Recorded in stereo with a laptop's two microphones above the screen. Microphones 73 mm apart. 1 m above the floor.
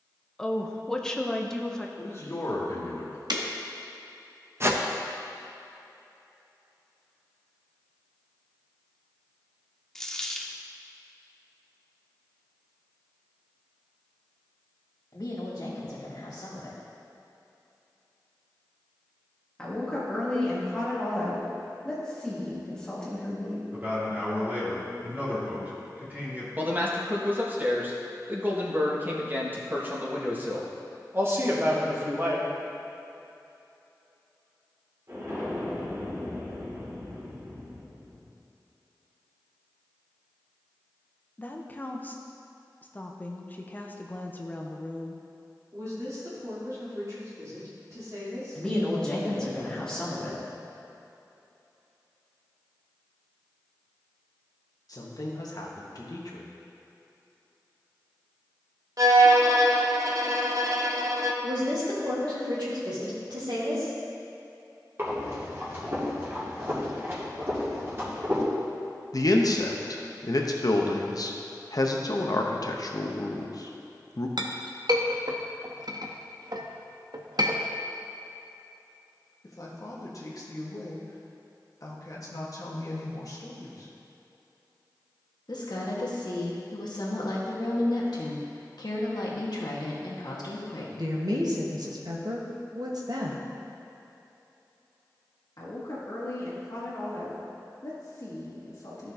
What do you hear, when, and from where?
0.4 s a woman speaking: 10° left (ahead or behind), 0.5 m
2.0 s a man speaking: 45° left (ahead or behind), 2 m
3.3 s breaking glass: 70° right (ahead or behind), 0.8 m
4.6 s a whoosh: 40° right (ahead or behind), 0.5 m
9.9 s a dropped coin: 10° left (ahead or behind), 0.6 m
15.1 s a woman speaking: 80° left, 2.5 m
19.6 s a woman speaking: 10° left (ahead or behind), 1.5 m
23.7 s a man speaking: 25° right (ahead or behind), 1.8 m
26.6 s a man speaking: 25° right (ahead or behind), 1.4 m
31.1 s a man speaking: 35° right (ahead or behind), 1.7 m
35.1 s an explosion: 50° right (ahead or behind), 2 m
41.4 s a woman speaking: 25° left (ahead or behind), 0.6 m
45.7 s a woman speaking: 55° right (ahead or behind), 3 m
48.5 s a woman speaking: 10° left (ahead or behind), 1.4 m
54.9 s a woman speaking: 60° left (ahead or behind), 1.2 m
59.0 s a violin: 50° right (ahead or behind), 0.8 m
61.4 s a woman speaking: 80° right, 2.5 m
65.0 s breathing: 35° right (ahead or behind), 2.5 m
69.1 s a man speaking: 60° left (ahead or behind), 0.7 m
74.4 s a clink: 70° right (ahead or behind), 0.7 m
79.4 s a man speaking: 50° left (ahead or behind), 1.2 m
85.5 s a woman speaking: 70° left (ahead or behind), 1.3 m
91.0 s a woman speaking: 65° right (ahead or behind), 1.1 m
95.6 s a woman speaking: 50° left (ahead or behind), 1.8 m